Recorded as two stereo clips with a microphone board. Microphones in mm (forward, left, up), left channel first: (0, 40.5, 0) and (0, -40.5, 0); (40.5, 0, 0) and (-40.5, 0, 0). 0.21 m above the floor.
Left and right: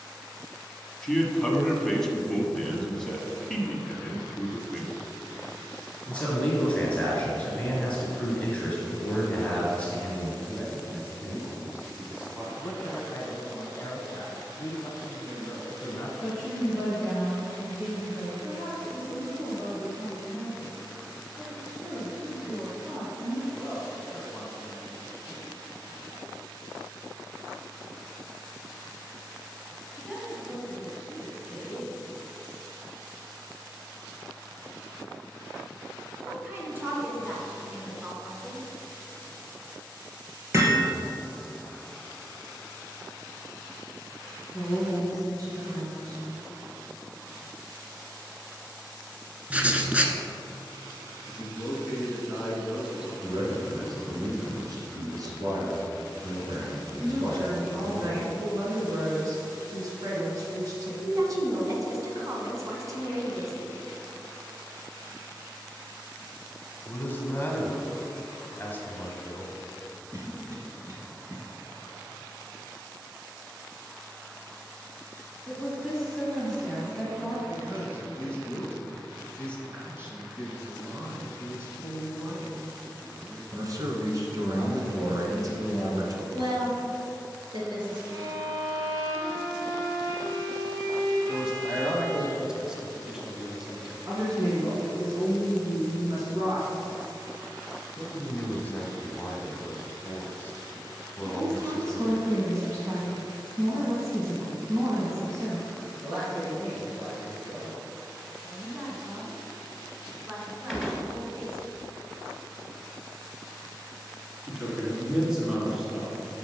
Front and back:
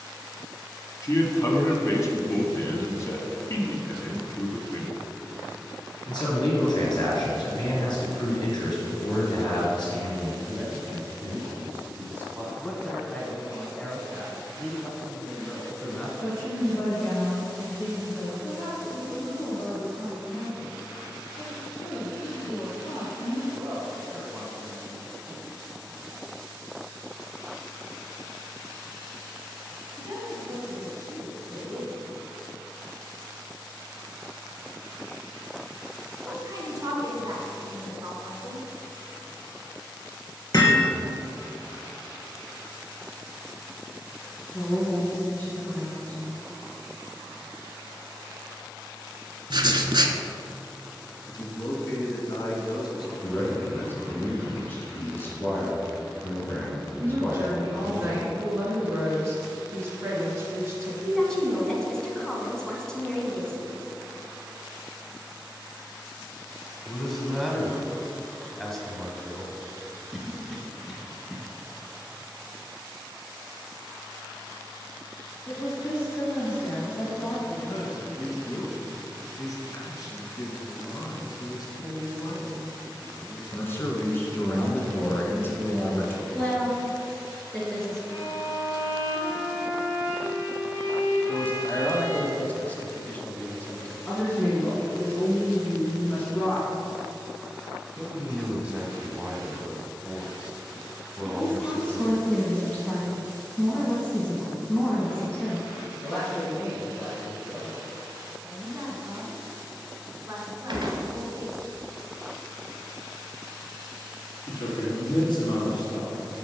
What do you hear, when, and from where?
1.0 s a man speaking: 10° left, 1.4 m
6.1 s a man speaking: 15° left, 2 m
10.5 s a man speaking: 150° right, 1.6 m
12.6 s a man speaking: 70° left, 1.7 m
16.2 s a woman speaking: 45° right, 2.0 m
18.4 s a woman speaking: 35° right, 3 m
23.5 s a man speaking: 165° right, 1.7 m
30.0 s a woman speaking: 175° right, 1.8 m
36.2 s a woman speaking: 150° right, 2 m
40.5 s hammering: 35° right, 1.9 m
44.5 s a woman speaking: 65° right, 2.5 m
49.5 s writing: 165° right, 0.8 m
51.3 s a man speaking: 20° right, 2 m
53.2 s a man speaking: 65° right, 2.5 m
57.0 s a woman speaking: 125° right, 2.5 m
61.0 s a woman speaking: 80° right, 2.0 m
66.9 s a man speaking: 85° left, 1.2 m
70.1 s a cough: 90° right, 1.2 m
75.5 s a woman speaking: 10° right, 1.7 m
77.5 s a man speaking: 35° right, 2 m
83.5 s a man speaking: 55° right, 2.0 m
86.3 s a woman speaking: 80° right, 3 m
88.1 s a violin: 55° right, 1.8 m
91.3 s a man speaking: 25° right, 1.0 m
94.1 s a woman speaking: 60° right, 1.9 m
98.0 s a man speaking: 120° left, 1.2 m
101.2 s a woman speaking: 70° right, 1.3 m
106.0 s a man speaking: 75° right, 2.5 m
108.4 s a woman speaking: 145° right, 2.5 m
110.7 s a gunshot: 175° right, 1.3 m
114.5 s a man speaking: 10° right, 2 m